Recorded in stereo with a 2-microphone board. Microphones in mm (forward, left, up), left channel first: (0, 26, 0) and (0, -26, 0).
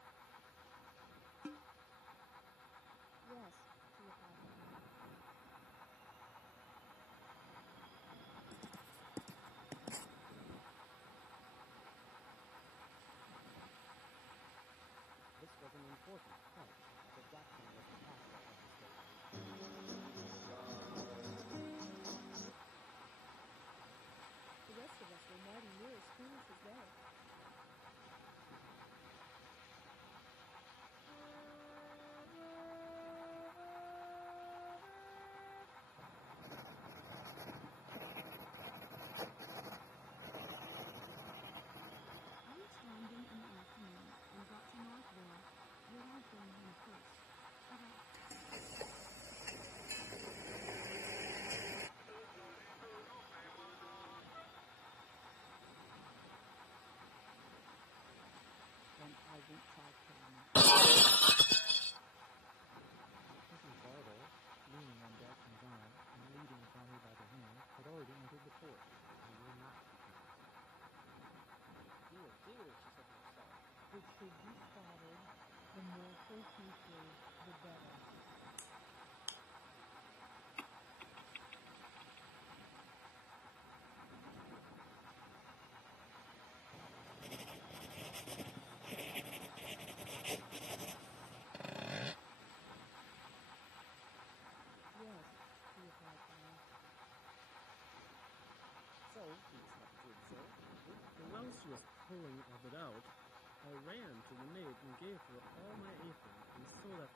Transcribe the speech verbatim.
Yes, telepathy. This was an important point, for Jackson was the pastor of the state. The rest of us were mighty near as foolish as they. Then I went tried killing him. Missus Bartle, leaning on Jackson's arm and leading Tommy by the hand, had already entered the fort. I will not return. Dear, dear, she said to herself. It should be started. The more cohesive, the better. So, while she was pulling of it out, I ran to the maid and gave her all my apron, and so that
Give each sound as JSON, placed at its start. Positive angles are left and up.
{"t": 1.4, "sound": "a snare drum", "side_deg": -35}
{"t": 3.2, "sound": "a woman speaking", "side_deg": -55}
{"t": 8.5, "sound": "writing", "side_deg": -70}
{"t": 15.4, "sound": "a man speaking", "side_deg": -25}
{"t": 19.3, "sound": "a guitar", "side_deg": -45}
{"t": 21.5, "sound": "a piano", "side_deg": -55}
{"t": 24.7, "sound": "a woman speaking", "side_deg": -40}
{"t": 31.1, "sound": "a flute", "side_deg": 30}
{"t": 36.0, "sound": "writing", "side_deg": -70}
{"t": 42.5, "sound": "a woman speaking", "side_deg": 50}
{"t": 48.1, "sound": "frying", "side_deg": -60}
{"t": 52.0, "sound": "singing", "side_deg": 30}
{"t": 54.3, "sound": "a flute", "side_deg": 10}
{"t": 59.0, "sound": "a woman speaking", "side_deg": 25}
{"t": 60.5, "sound": "breaking glass", "side_deg": 35}
{"t": 63.5, "sound": "a man speaking", "side_deg": -30}
{"t": 69.2, "sound": "a man speaking", "side_deg": -20}
{"t": 72.1, "sound": "a man speaking", "side_deg": 30}
{"t": 73.9, "sound": "a woman speaking", "side_deg": -40}
{"t": 78.6, "sound": "a finger snap", "side_deg": -50}
{"t": 80.6, "sound": "a crack", "side_deg": 35}
{"t": 86.7, "sound": "writing", "side_deg": 10}
{"t": 91.5, "sound": "sawing", "side_deg": -25}
{"t": 94.9, "sound": "a woman speaking", "side_deg": 10}
{"t": 99.1, "sound": "a man speaking", "side_deg": -65}
{"t": 101.2, "sound": "a man speaking", "side_deg": 40}